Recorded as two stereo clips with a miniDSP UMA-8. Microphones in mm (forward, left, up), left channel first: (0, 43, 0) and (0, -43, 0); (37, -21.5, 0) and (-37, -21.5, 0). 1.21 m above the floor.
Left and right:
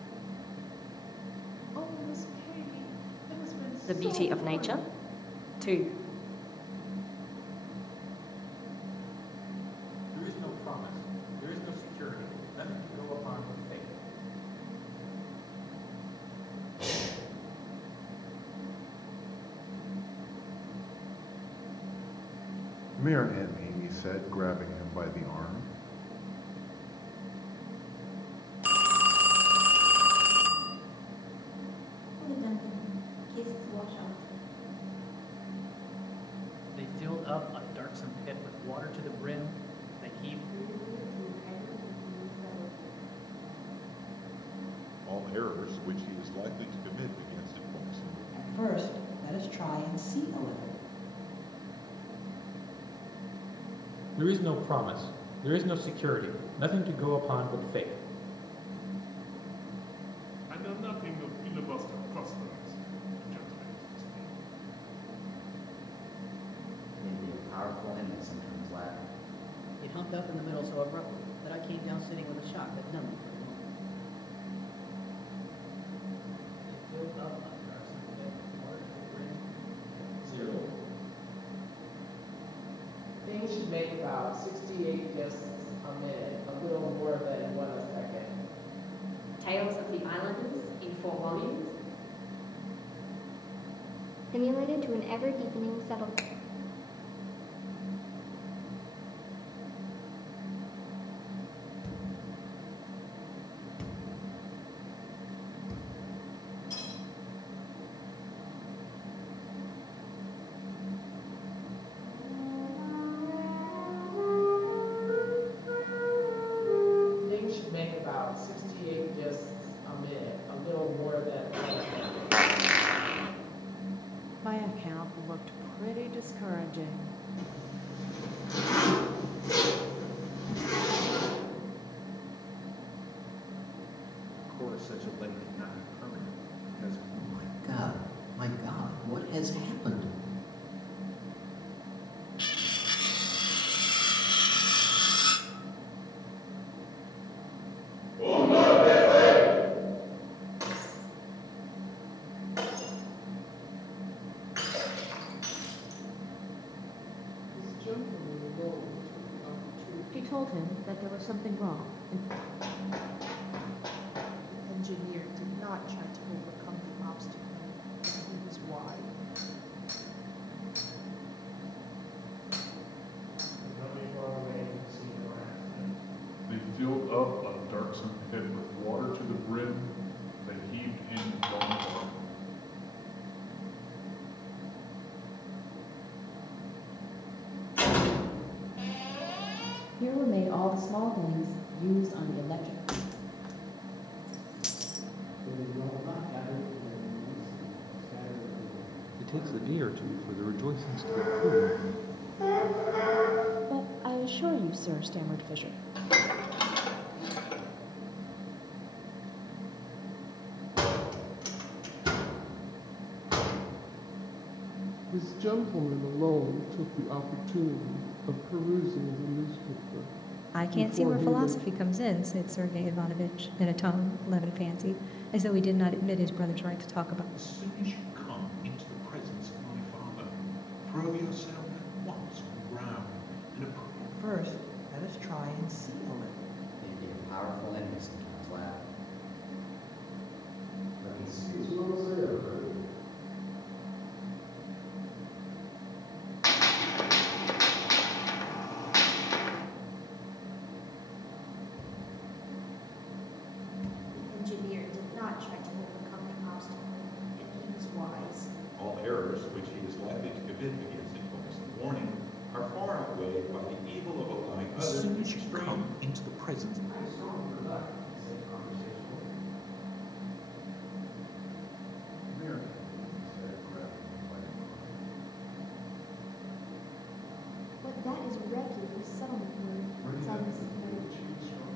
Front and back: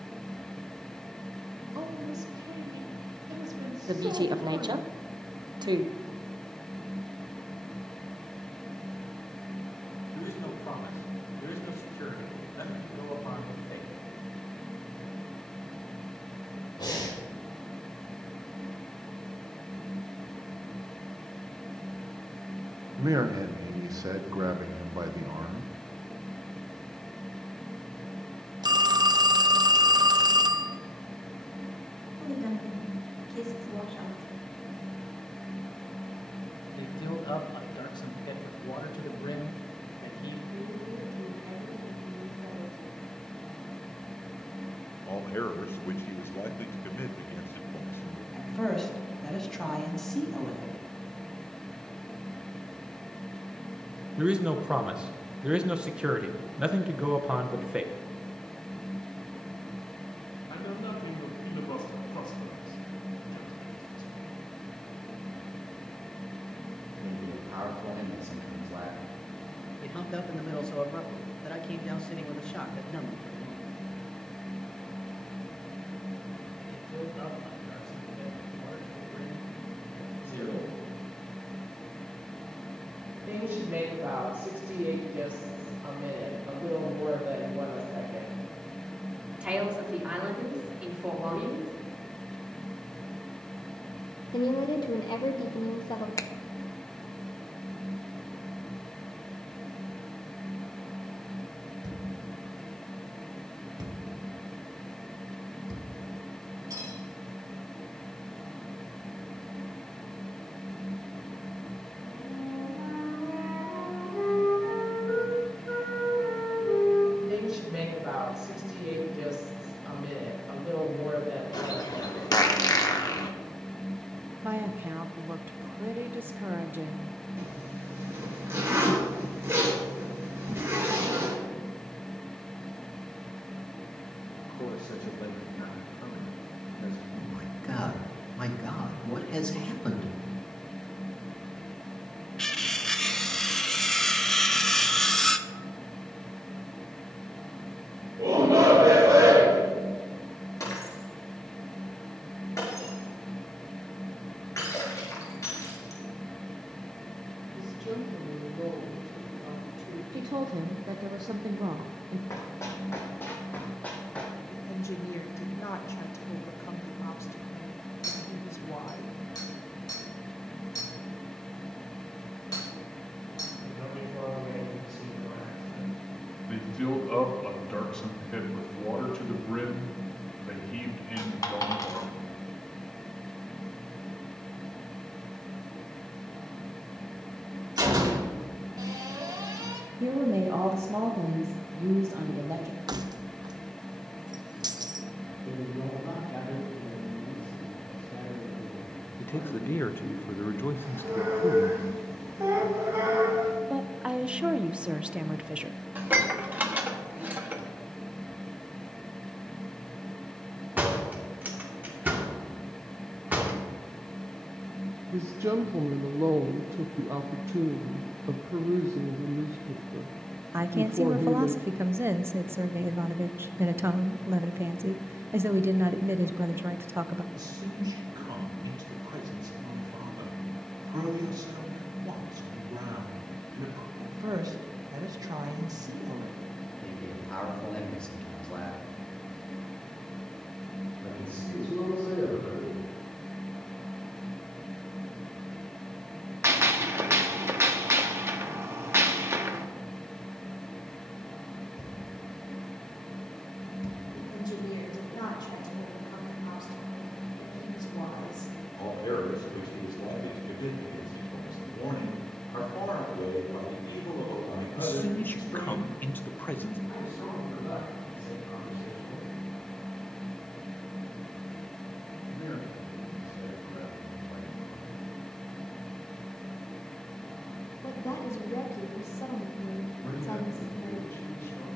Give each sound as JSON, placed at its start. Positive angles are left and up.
{"t": 1.8, "sound": "a woman speaking", "azimuth_deg": 145, "distance_m": 0.9}
{"t": 3.9, "sound": "a woman speaking", "azimuth_deg": 175, "distance_m": 0.8}
{"t": 10.1, "sound": "a man speaking", "azimuth_deg": 45, "distance_m": 2.0}
{"t": 16.8, "sound": "breathing", "azimuth_deg": 0, "distance_m": 5.5}
{"t": 23.0, "sound": "a man speaking", "azimuth_deg": 150, "distance_m": 0.8}
{"t": 28.6, "sound": "a phone ringing", "azimuth_deg": -160, "distance_m": 0.6}
{"t": 32.2, "sound": "a woman speaking", "azimuth_deg": 85, "distance_m": 3.5}
{"t": 36.8, "sound": "a man speaking", "azimuth_deg": 0, "distance_m": 1.2}
{"t": 40.5, "sound": "a woman speaking", "azimuth_deg": -140, "distance_m": 2.5}
{"t": 45.1, "sound": "a man speaking", "azimuth_deg": -60, "distance_m": 0.7}
{"t": 48.3, "sound": "a woman speaking", "azimuth_deg": 85, "distance_m": 2.0}
{"t": 54.2, "sound": "a man speaking", "azimuth_deg": -105, "distance_m": 0.8}
{"t": 60.5, "sound": "a man speaking", "azimuth_deg": -10, "distance_m": 1.7}
{"t": 67.0, "sound": "a man speaking", "azimuth_deg": -135, "distance_m": 1.6}
{"t": 69.8, "sound": "a man speaking", "azimuth_deg": 80, "distance_m": 1.1}
{"t": 76.7, "sound": "a man speaking", "azimuth_deg": -80, "distance_m": 4.0}
{"t": 80.2, "sound": "a man speaking", "azimuth_deg": -55, "distance_m": 3.0}
{"t": 83.2, "sound": "a woman speaking", "azimuth_deg": -115, "distance_m": 3.0}
{"t": 89.4, "sound": "a woman speaking", "azimuth_deg": 105, "distance_m": 3.0}
{"t": 94.3, "sound": "a woman speaking", "azimuth_deg": -10, "distance_m": 0.8}
{"t": 96.2, "sound": "a finger snap", "azimuth_deg": 35, "distance_m": 0.6}
{"t": 101.8, "sound": "a thud", "azimuth_deg": 170, "distance_m": 1.5}
{"t": 106.7, "sound": "cutlery clinking", "azimuth_deg": 140, "distance_m": 6.0}
{"t": 112.0, "sound": "a flute", "azimuth_deg": -80, "distance_m": 5.5}
{"t": 117.2, "sound": "a woman speaking", "azimuth_deg": 95, "distance_m": 6.0}
{"t": 121.5, "sound": "a bird", "azimuth_deg": -20, "distance_m": 1.4}
{"t": 124.4, "sound": "a woman speaking", "azimuth_deg": -140, "distance_m": 0.5}
{"t": 127.4, "sound": "a zipper", "azimuth_deg": 125, "distance_m": 4.5}
{"t": 134.3, "sound": "a man speaking", "azimuth_deg": 5, "distance_m": 1.2}
{"t": 137.2, "sound": "a man speaking", "azimuth_deg": -75, "distance_m": 1.8}
{"t": 142.4, "sound": "cutlery clinking", "azimuth_deg": 85, "distance_m": 0.6}
{"t": 148.2, "sound": "a shout", "azimuth_deg": 140, "distance_m": 5.5}
{"t": 150.6, "sound": "breaking glass", "azimuth_deg": -40, "distance_m": 5.5}
{"t": 157.5, "sound": "a woman speaking", "azimuth_deg": 90, "distance_m": 6.5}
{"t": 160.1, "sound": "a woman speaking", "azimuth_deg": -160, "distance_m": 0.7}
{"t": 162.3, "sound": "running footsteps", "azimuth_deg": 40, "distance_m": 3.5}
{"t": 164.5, "sound": "a woman speaking", "azimuth_deg": -50, "distance_m": 1.0}
{"t": 168.0, "sound": "a clink", "azimuth_deg": -30, "distance_m": 3.0}
{"t": 173.6, "sound": "a man speaking", "azimuth_deg": -90, "distance_m": 3.0}
{"t": 176.5, "sound": "a man speaking", "azimuth_deg": 80, "distance_m": 2.0}
{"t": 181.2, "sound": "a dropped coin", "azimuth_deg": -15, "distance_m": 1.7}
{"t": 187.8, "sound": "a door slam", "azimuth_deg": 155, "distance_m": 2.5}
{"t": 190.0, "sound": "a woman speaking", "azimuth_deg": 130, "distance_m": 0.9}
{"t": 192.9, "sound": "keys jangling", "azimuth_deg": -170, "distance_m": 0.5}
{"t": 195.4, "sound": "a man speaking", "azimuth_deg": -65, "distance_m": 3.0}
{"t": 199.2, "sound": "a man speaking", "azimuth_deg": -60, "distance_m": 0.6}
{"t": 200.8, "sound": "a squeak", "azimuth_deg": 130, "distance_m": 3.5}
{"t": 203.7, "sound": "a woman speaking", "azimuth_deg": -105, "distance_m": 0.6}
{"t": 205.9, "sound": "dishes clattering", "azimuth_deg": 115, "distance_m": 1.4}
{"t": 210.8, "sound": "a door slam", "azimuth_deg": -115, "distance_m": 2.0}
{"t": 215.1, "sound": "a woman speaking", "azimuth_deg": -130, "distance_m": 0.6}
{"t": 220.5, "sound": "a woman speaking", "azimuth_deg": 170, "distance_m": 0.6}
{"t": 227.3, "sound": "a man speaking", "azimuth_deg": 170, "distance_m": 3.0}
{"t": 234.0, "sound": "a woman speaking", "azimuth_deg": -150, "distance_m": 1.2}
{"t": 236.8, "sound": "a man speaking", "azimuth_deg": 75, "distance_m": 2.5}
{"t": 241.0, "sound": "a man speaking", "azimuth_deg": -70, "distance_m": 4.5}
{"t": 246.4, "sound": "a gunshot", "azimuth_deg": 130, "distance_m": 1.0}
{"t": 251.8, "sound": "a thud", "azimuth_deg": -25, "distance_m": 1.9}
{"t": 254.1, "sound": "a woman speaking", "azimuth_deg": -10, "distance_m": 4.0}
{"t": 258.8, "sound": "a man speaking", "azimuth_deg": -5, "distance_m": 4.0}
{"t": 264.8, "sound": "a man speaking", "azimuth_deg": -55, "distance_m": 0.8}
{"t": 266.9, "sound": "a man speaking", "azimuth_deg": -55, "distance_m": 5.5}
{"t": 272.3, "sound": "a man speaking", "azimuth_deg": 40, "distance_m": 2.5}
{"t": 277.8, "sound": "a woman speaking", "azimuth_deg": 45, "distance_m": 1.8}
{"t": 280.0, "sound": "a man speaking", "azimuth_deg": 50, "distance_m": 2.5}